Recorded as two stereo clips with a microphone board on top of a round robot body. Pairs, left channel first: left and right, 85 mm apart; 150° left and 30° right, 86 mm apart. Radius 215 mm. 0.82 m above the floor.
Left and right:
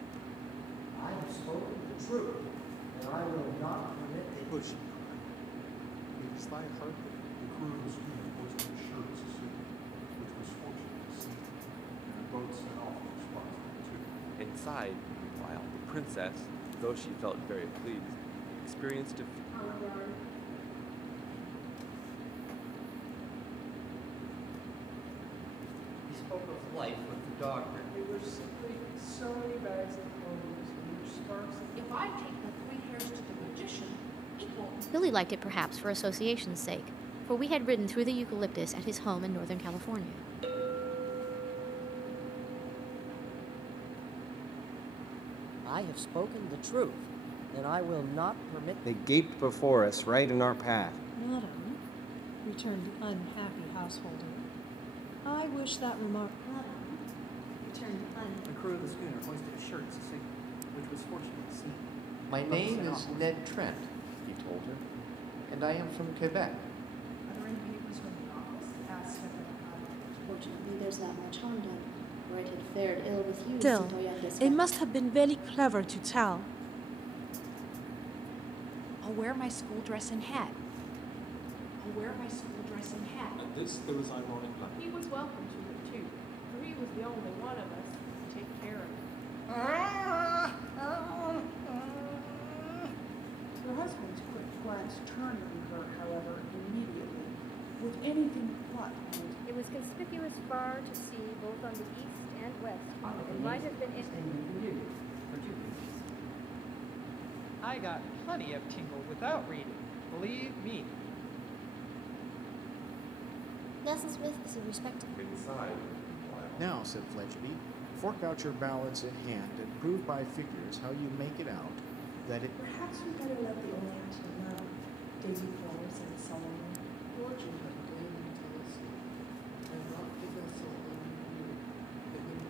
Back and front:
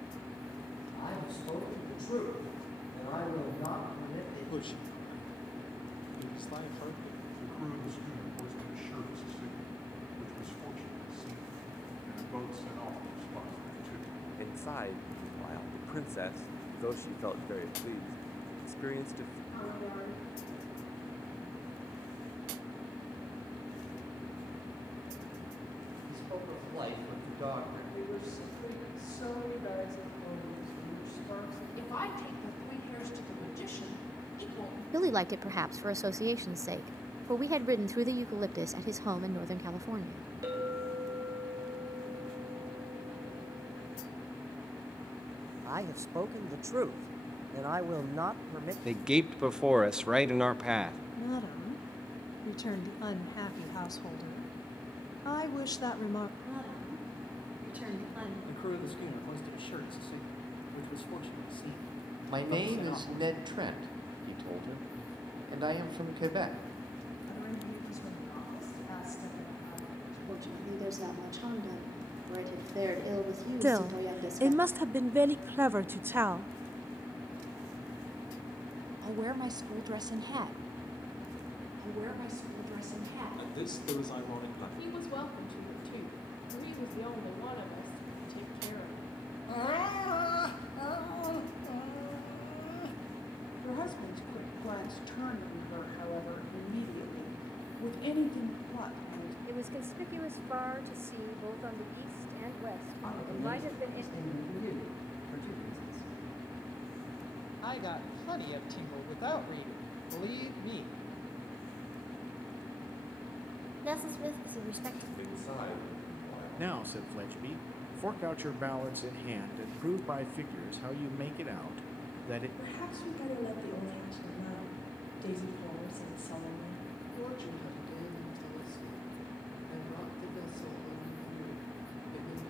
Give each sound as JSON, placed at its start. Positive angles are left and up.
{"t": 0.9, "sound": "a man speaking", "azimuth_deg": 125, "distance_m": 8.5}
{"t": 4.5, "sound": "a man speaking", "azimuth_deg": 140, "distance_m": 1.4}
{"t": 7.4, "sound": "a man speaking", "azimuth_deg": -110, "distance_m": 5.5}
{"t": 14.4, "sound": "a man speaking", "azimuth_deg": 170, "distance_m": 0.9}
{"t": 19.5, "sound": "a woman speaking", "azimuth_deg": 135, "distance_m": 7.5}
{"t": 26.1, "sound": "a man speaking", "azimuth_deg": 0, "distance_m": 5.5}
{"t": 27.9, "sound": "a woman speaking", "azimuth_deg": -175, "distance_m": 7.5}
{"t": 31.8, "sound": "a woman speaking", "azimuth_deg": -160, "distance_m": 5.5}
{"t": 34.9, "sound": "a woman speaking", "azimuth_deg": 5, "distance_m": 0.5}
{"t": 40.4, "sound": "a clink", "azimuth_deg": -80, "distance_m": 3.5}
{"t": 45.6, "sound": "a man speaking", "azimuth_deg": -80, "distance_m": 0.6}
{"t": 48.9, "sound": "a man speaking", "azimuth_deg": 50, "distance_m": 0.7}
{"t": 51.2, "sound": "a woman speaking", "azimuth_deg": 110, "distance_m": 1.1}
{"t": 56.4, "sound": "a woman speaking", "azimuth_deg": 40, "distance_m": 4.0}
{"t": 58.5, "sound": "a man speaking", "azimuth_deg": 145, "distance_m": 2.5}
{"t": 62.3, "sound": "a man speaking", "azimuth_deg": -60, "distance_m": 1.5}
{"t": 67.3, "sound": "a woman speaking", "azimuth_deg": -170, "distance_m": 9.5}
{"t": 70.3, "sound": "a woman speaking", "azimuth_deg": -80, "distance_m": 2.5}
{"t": 73.6, "sound": "a woman speaking", "azimuth_deg": 5, "distance_m": 0.7}
{"t": 79.0, "sound": "a woman speaking", "azimuth_deg": 0, "distance_m": 1.0}
{"t": 81.8, "sound": "a woman speaking", "azimuth_deg": 10, "distance_m": 4.5}
{"t": 83.4, "sound": "a man speaking", "azimuth_deg": 115, "distance_m": 2.5}
{"t": 84.8, "sound": "a woman speaking", "azimuth_deg": 165, "distance_m": 2.0}
{"t": 89.5, "sound": "crying", "azimuth_deg": 170, "distance_m": 0.8}
{"t": 93.6, "sound": "a woman speaking", "azimuth_deg": 125, "distance_m": 2.5}
{"t": 99.5, "sound": "a woman speaking", "azimuth_deg": 25, "distance_m": 1.1}
{"t": 103.0, "sound": "a man speaking", "azimuth_deg": -155, "distance_m": 7.0}
{"t": 107.6, "sound": "a woman speaking", "azimuth_deg": 160, "distance_m": 1.6}
{"t": 113.8, "sound": "a woman speaking", "azimuth_deg": -100, "distance_m": 1.4}
{"t": 115.2, "sound": "a man speaking", "azimuth_deg": 150, "distance_m": 5.0}
{"t": 116.6, "sound": "a man speaking", "azimuth_deg": -85, "distance_m": 1.2}
{"t": 122.6, "sound": "a woman speaking", "azimuth_deg": 135, "distance_m": 4.0}
{"t": 127.2, "sound": "a woman speaking", "azimuth_deg": 120, "distance_m": 4.0}